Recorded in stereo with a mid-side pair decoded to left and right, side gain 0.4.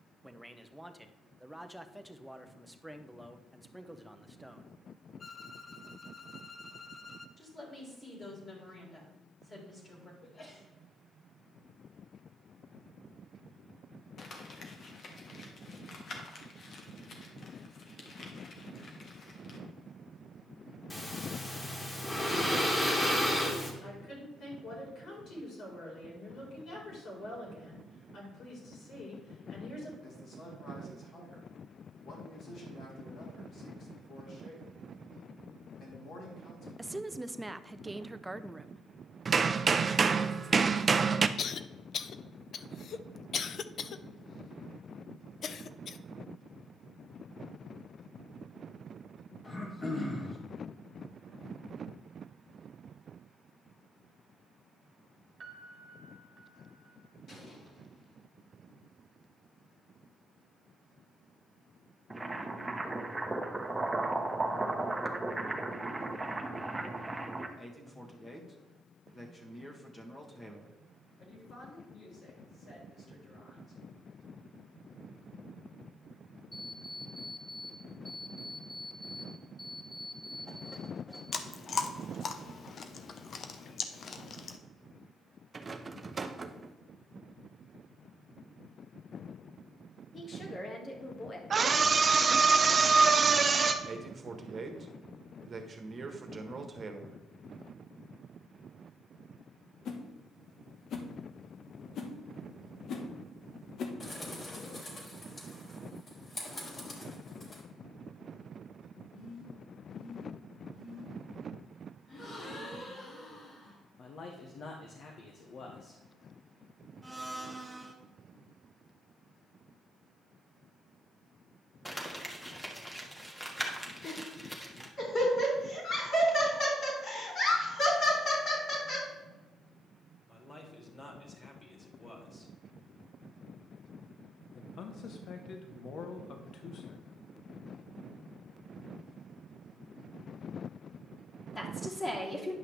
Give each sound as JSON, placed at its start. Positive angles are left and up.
{"t": 0.2, "sound": "a man speaking", "azimuth_deg": 0, "distance_m": 0.9}
{"t": 5.2, "sound": "a violin", "azimuth_deg": 40, "distance_m": 0.6}
{"t": 7.4, "sound": "a woman speaking", "azimuth_deg": 45, "distance_m": 3.0}
{"t": 10.2, "sound": "a sneeze", "azimuth_deg": 50, "distance_m": 1.7}
{"t": 14.2, "sound": "crumpling", "azimuth_deg": 60, "distance_m": 1.4}
{"t": 20.9, "sound": "breathing", "azimuth_deg": 30, "distance_m": 2.5}
{"t": 23.8, "sound": "a woman speaking", "azimuth_deg": 70, "distance_m": 4.5}
{"t": 30.0, "sound": "a man speaking", "azimuth_deg": 60, "distance_m": 3.0}
{"t": 36.8, "sound": "a woman speaking", "azimuth_deg": -15, "distance_m": 0.6}
{"t": 39.2, "sound": "hammering", "azimuth_deg": -40, "distance_m": 0.5}
{"t": 41.4, "sound": "a cough", "azimuth_deg": 60, "distance_m": 0.6}
{"t": 49.4, "sound": "throat clearing", "azimuth_deg": 30, "distance_m": 2.0}
{"t": 55.4, "sound": "a piano", "azimuth_deg": -55, "distance_m": 1.3}
{"t": 57.3, "sound": "an explosion", "azimuth_deg": 60, "distance_m": 3.0}
{"t": 62.1, "sound": "boiling", "azimuth_deg": -15, "distance_m": 1.1}
{"t": 67.6, "sound": "a man speaking", "azimuth_deg": 25, "distance_m": 1.9}
{"t": 71.2, "sound": "a woman speaking", "azimuth_deg": 60, "distance_m": 4.0}
{"t": 76.5, "sound": "an alarm clock", "azimuth_deg": 25, "distance_m": 2.0}
{"t": 81.3, "sound": "chewing", "azimuth_deg": 60, "distance_m": 0.7}
{"t": 85.5, "sound": "a rattle", "azimuth_deg": -35, "distance_m": 0.7}
{"t": 90.1, "sound": "a woman speaking", "azimuth_deg": 40, "distance_m": 1.9}
{"t": 91.5, "sound": "a scream", "azimuth_deg": -45, "distance_m": 1.1}
{"t": 93.8, "sound": "a man speaking", "azimuth_deg": -40, "distance_m": 1.4}
{"t": 99.8, "sound": "a whoosh", "azimuth_deg": 70, "distance_m": 1.0}
{"t": 104.0, "sound": "a bird", "azimuth_deg": 40, "distance_m": 3.0}
{"t": 109.1, "sound": "a phone buzzing", "azimuth_deg": 65, "distance_m": 4.0}
{"t": 112.1, "sound": "a gasp", "azimuth_deg": 60, "distance_m": 2.5}
{"t": 114.0, "sound": "a man speaking", "azimuth_deg": 65, "distance_m": 1.1}
{"t": 117.0, "sound": "a blender", "azimuth_deg": -10, "distance_m": 1.6}
{"t": 121.8, "sound": "crumpling", "azimuth_deg": 10, "distance_m": 1.6}
{"t": 124.0, "sound": "laughter", "azimuth_deg": 55, "distance_m": 4.0}
{"t": 130.3, "sound": "a man speaking", "azimuth_deg": 25, "distance_m": 2.5}
{"t": 134.6, "sound": "a man speaking", "azimuth_deg": 65, "distance_m": 0.9}
{"t": 141.6, "sound": "a woman speaking", "azimuth_deg": 35, "distance_m": 2.5}